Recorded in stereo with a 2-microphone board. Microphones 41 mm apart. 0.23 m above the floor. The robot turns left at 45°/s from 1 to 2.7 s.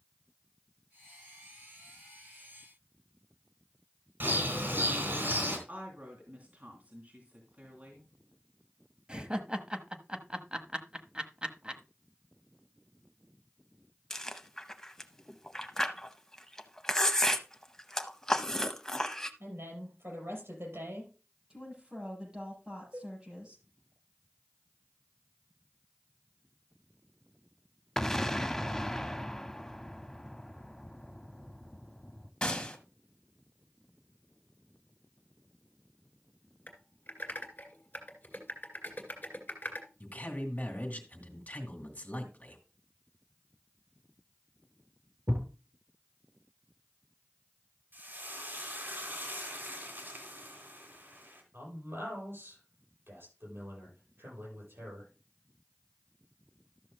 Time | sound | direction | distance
4.2 | a bird | 55° right (ahead or behind) | 3 m
5.7 | a woman speaking | 40° right (ahead or behind) | 2.5 m
9.1 | laughter | 25° right (ahead or behind) | 1.0 m
14.1 | chewing | 15° left (ahead or behind) | 0.8 m
19.4 | a woman speaking | 70° right (ahead or behind) | 5.5 m
21.5 | a woman speaking | 20° right (ahead or behind) | 6.5 m
22.9 | a cowbell | 45° right (ahead or behind) | 9 m
28.0 | an explosion | 10° left (ahead or behind) | 0.5 m
32.4 | a gunshot | 25° left (ahead or behind) | 1.4 m
36.7 | typing on a keyboard | 45° left (ahead or behind) | 2 m
40.0 | a man speaking | 45° left (ahead or behind) | 2 m
45.3 | a thud | 75° right (ahead or behind) | 2.0 m
47.9 | frying | 50° right (ahead or behind) | 2.5 m
51.5 | a man speaking | 65° right (ahead or behind) | 8 m